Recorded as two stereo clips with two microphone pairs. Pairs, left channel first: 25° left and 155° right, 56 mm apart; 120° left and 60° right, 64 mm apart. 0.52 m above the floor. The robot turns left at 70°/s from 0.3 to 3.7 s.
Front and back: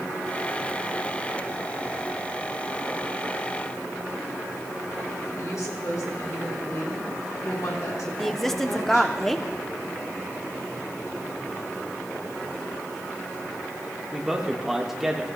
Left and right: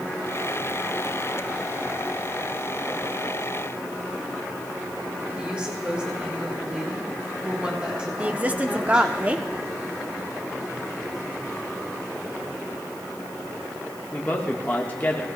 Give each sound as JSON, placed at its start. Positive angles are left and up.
{"t": 5.4, "sound": "a woman speaking", "azimuth_deg": 15, "distance_m": 4.0}
{"t": 8.2, "sound": "a woman speaking", "azimuth_deg": -50, "distance_m": 0.6}
{"t": 14.1, "sound": "a man speaking", "azimuth_deg": 125, "distance_m": 1.1}